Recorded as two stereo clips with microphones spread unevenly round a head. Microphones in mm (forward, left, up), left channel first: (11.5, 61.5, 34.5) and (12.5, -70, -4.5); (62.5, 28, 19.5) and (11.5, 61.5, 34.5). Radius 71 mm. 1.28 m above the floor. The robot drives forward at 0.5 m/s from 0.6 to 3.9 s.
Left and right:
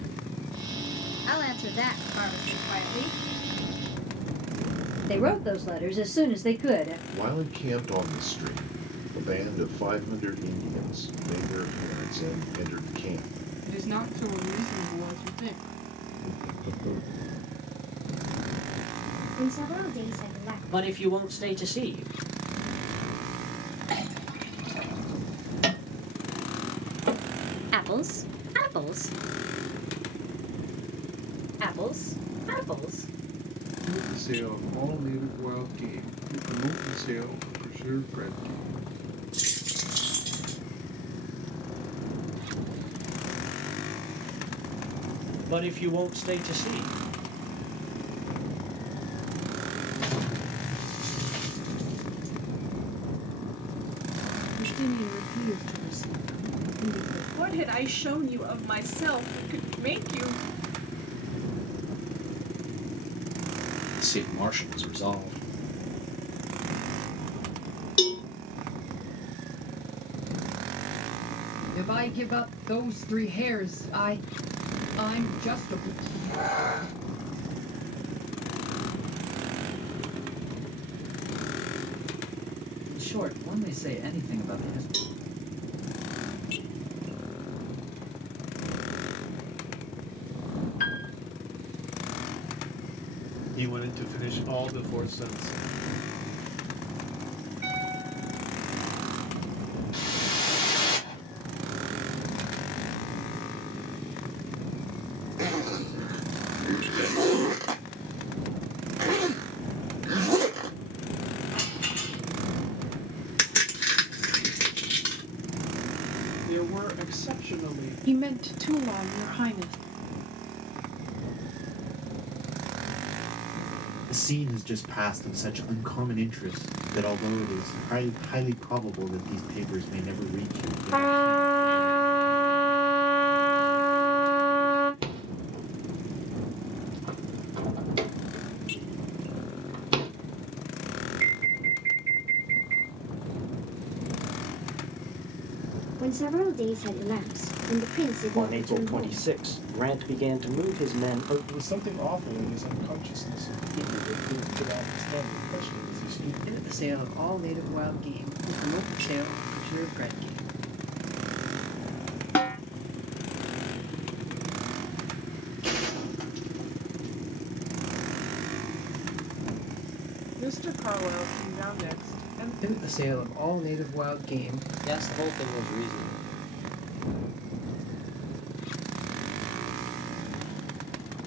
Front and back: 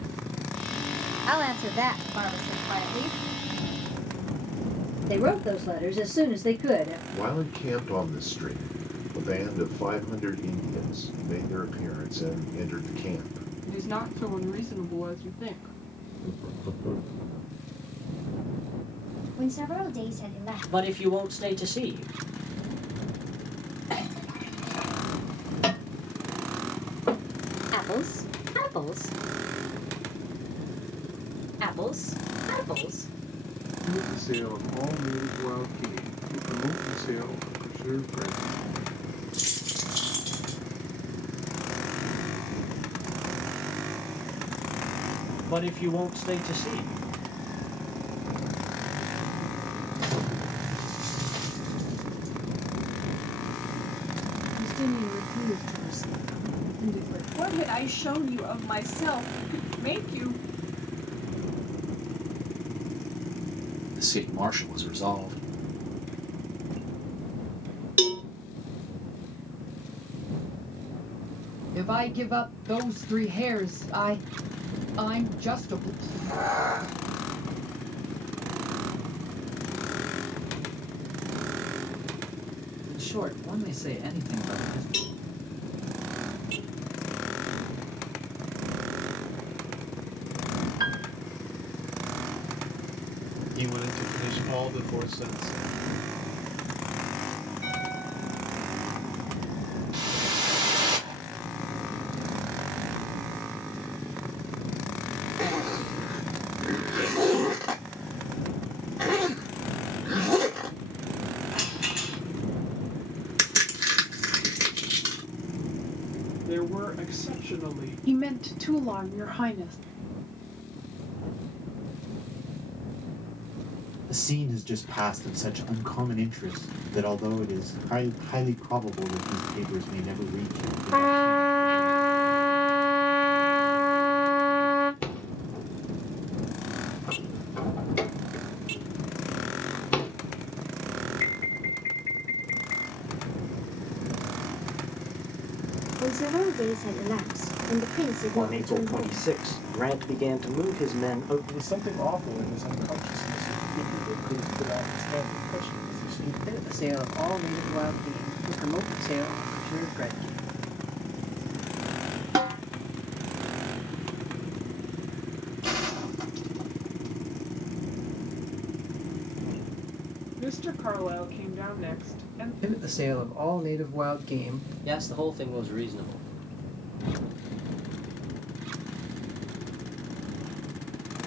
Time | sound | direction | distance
1.3 | a woman speaking | 70° left | 0.7 m
5.1 | a woman speaking | 170° right | 0.8 m
7.1 | a man speaking | 105° right | 0.9 m
13.7 | a woman speaking | 110° right | 1.4 m
16.2 | laughter | 95° right | 1.1 m
19.4 | a woman speaking | 155° right | 2 m
20.7 | a man speaking | straight behind | 1.6 m
23.9 | a clink | 120° right | 1.2 m
27.7 | a woman speaking | 75° right | 0.5 m
31.6 | a woman speaking | 170° left | 2 m
33.9 | a man speaking | 95° right | 1.0 m
39.3 | keys jangling | 160° right | 2 m
45.5 | a man speaking | 105° right | 1.0 m
50.0 | an explosion | 175° left | 0.9 m
54.6 | a woman speaking | 125° left | 1.7 m
57.4 | a woman speaking | 80° right | 0.8 m
64.0 | a man speaking | 140° left | 1.6 m
68.0 | a cowbell | 120° left | 0.6 m
71.8 | a woman speaking | 130° left | 1.0 m
76.0 | a cat meowing | 120° left | 1.5 m
82.9 | a man speaking | 165° right | 1.6 m
84.9 | a cowbell | straight behind | 2.5 m
90.8 | a piano | 130° left | 0.7 m
93.6 | a man speaking | 165° left | 0.9 m
97.6 | a piano | 160° right | 1.8 m
99.9 | a whoosh | 155° left | 0.9 m
105.4 | a zipper | 165° right | 0.8 m
111.5 | a rattle | 120° left | 1.2 m
113.4 | a crack | 155° left | 1.5 m
116.4 | a woman speaking | 125° right | 1.4 m
118.1 | a woman speaking | 130° right | 1.0 m
124.1 | a man speaking | 170° right | 2 m
130.9 | a trumpet | 135° left | 0.7 m
135.0 | a rattle | 85° right | 0.7 m
141.2 | an alarm | 155° right | 2 m
146.0 | a woman speaking | 170° right | 1.9 m
148.4 | a man speaking | 105° right | 0.9 m
151.5 | a man speaking | 150° right | 1.4 m
156.5 | a man speaking | 135° right | 1.2 m
162.3 | a snare drum | straight behind | 0.8 m
165.6 | a gunshot | 175° right | 2 m
170.4 | a woman speaking | 145° right | 1.1 m
172.6 | a man speaking | 145° left | 1.2 m
174.8 | a man speaking | 150° left | 1.1 m